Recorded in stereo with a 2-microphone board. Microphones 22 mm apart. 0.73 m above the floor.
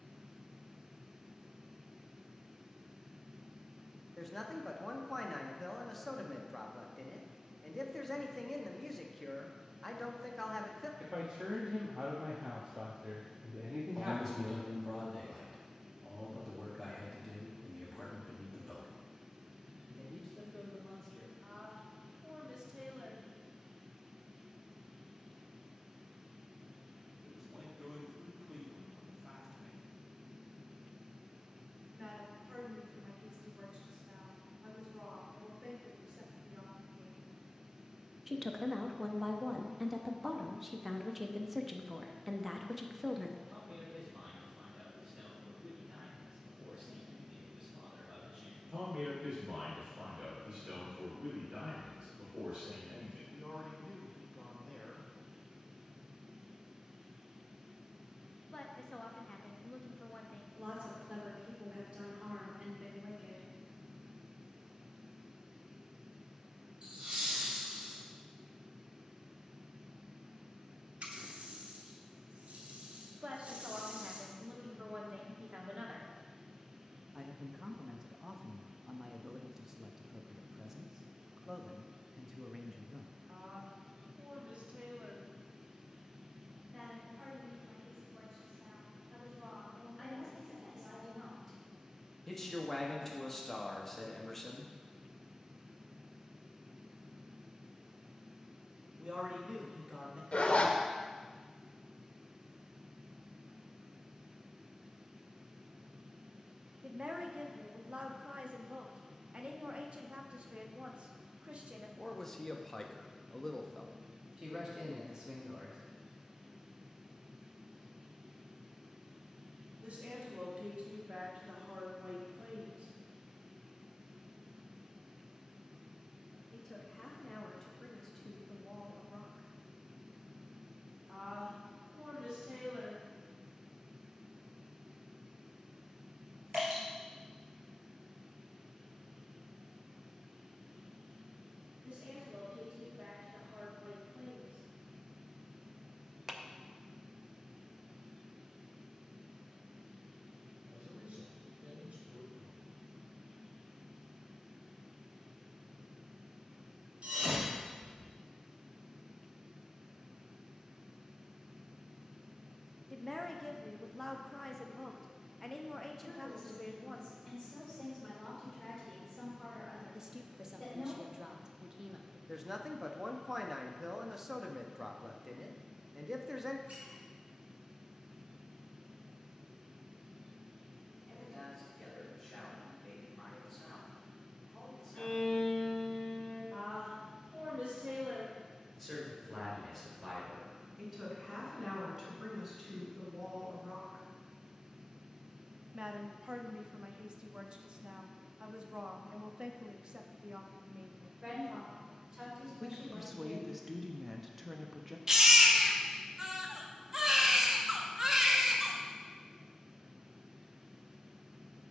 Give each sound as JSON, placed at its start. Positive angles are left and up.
{"t": 4.2, "sound": "a man speaking", "side_deg": 5, "distance_m": 0.7}
{"t": 11.0, "sound": "a man speaking", "side_deg": -30, "distance_m": 0.8}
{"t": 13.9, "sound": "a man speaking", "side_deg": -5, "distance_m": 1.3}
{"t": 19.9, "sound": "a man speaking", "side_deg": -5, "distance_m": 1.1}
{"t": 21.4, "sound": "a woman speaking", "side_deg": -25, "distance_m": 1.2}
{"t": 27.2, "sound": "a man speaking", "side_deg": -15, "distance_m": 1.5}
{"t": 32.0, "sound": "a woman speaking", "side_deg": -35, "distance_m": 1.9}
{"t": 38.3, "sound": "a woman speaking", "side_deg": -5, "distance_m": 0.6}
{"t": 43.5, "sound": "a man speaking", "side_deg": -40, "distance_m": 1.7}
{"t": 48.7, "sound": "a man speaking", "side_deg": -45, "distance_m": 2.0}
{"t": 53.3, "sound": "a man speaking", "side_deg": 10, "distance_m": 0.8}
{"t": 58.5, "sound": "a woman speaking", "side_deg": 35, "distance_m": 0.6}
{"t": 60.6, "sound": "a woman speaking", "side_deg": -55, "distance_m": 2.0}
{"t": 66.8, "sound": "laughter", "side_deg": -45, "distance_m": 2.0}
{"t": 71.0, "sound": "a running tap", "side_deg": -65, "distance_m": 0.9}
{"t": 73.2, "sound": "a woman speaking", "side_deg": -55, "distance_m": 1.2}
{"t": 77.1, "sound": "a man speaking", "side_deg": -15, "distance_m": 0.5}
{"t": 83.3, "sound": "a woman speaking", "side_deg": -60, "distance_m": 1.1}
{"t": 86.7, "sound": "a woman speaking", "side_deg": -10, "distance_m": 1.5}
{"t": 90.0, "sound": "a woman speaking", "side_deg": -10, "distance_m": 2.5}
{"t": 92.3, "sound": "a man speaking", "side_deg": 15, "distance_m": 1.1}
{"t": 99.0, "sound": "a man speaking", "side_deg": -45, "distance_m": 0.9}
{"t": 100.3, "sound": "a zipper", "side_deg": 60, "distance_m": 0.7}
{"t": 106.8, "sound": "a woman speaking", "side_deg": -55, "distance_m": 0.8}
{"t": 112.0, "sound": "a man speaking", "side_deg": 15, "distance_m": 0.6}
{"t": 114.4, "sound": "a man speaking", "side_deg": -35, "distance_m": 1.2}
{"t": 119.8, "sound": "a woman speaking", "side_deg": -65, "distance_m": 1.2}
{"t": 126.5, "sound": "a woman speaking", "side_deg": 20, "distance_m": 0.7}
{"t": 131.1, "sound": "a woman speaking", "side_deg": -45, "distance_m": 2.5}
{"t": 136.5, "sound": "dripping", "side_deg": -30, "distance_m": 3.0}
{"t": 141.8, "sound": "a woman speaking", "side_deg": -70, "distance_m": 1.6}
{"t": 146.3, "sound": "a clap", "side_deg": -15, "distance_m": 0.5}
{"t": 150.7, "sound": "a man speaking", "side_deg": -80, "distance_m": 1.8}
{"t": 157.0, "sound": "a thud", "side_deg": -70, "distance_m": 1.7}
{"t": 162.9, "sound": "a woman speaking", "side_deg": 5, "distance_m": 0.5}
{"t": 166.0, "sound": "a woman speaking", "side_deg": 10, "distance_m": 2.5}
{"t": 169.9, "sound": "a woman speaking", "side_deg": -25, "distance_m": 0.6}
{"t": 172.3, "sound": "a man speaking", "side_deg": -15, "distance_m": 0.6}
{"t": 176.7, "sound": "a squeak", "side_deg": -50, "distance_m": 2.0}
{"t": 181.1, "sound": "a man speaking", "side_deg": 0, "distance_m": 2.5}
{"t": 184.9, "sound": "a violin", "side_deg": 50, "distance_m": 2.0}
{"t": 186.5, "sound": "a woman speaking", "side_deg": -55, "distance_m": 2.5}
{"t": 188.8, "sound": "a man speaking", "side_deg": 5, "distance_m": 3.0}
{"t": 190.8, "sound": "a woman speaking", "side_deg": -15, "distance_m": 3.0}
{"t": 195.7, "sound": "a woman speaking", "side_deg": -40, "distance_m": 0.6}
{"t": 201.2, "sound": "a woman speaking", "side_deg": -25, "distance_m": 2.0}
{"t": 202.6, "sound": "a woman speaking", "side_deg": -5, "distance_m": 0.6}
{"t": 205.1, "sound": "a baby crying", "side_deg": -20, "distance_m": 0.7}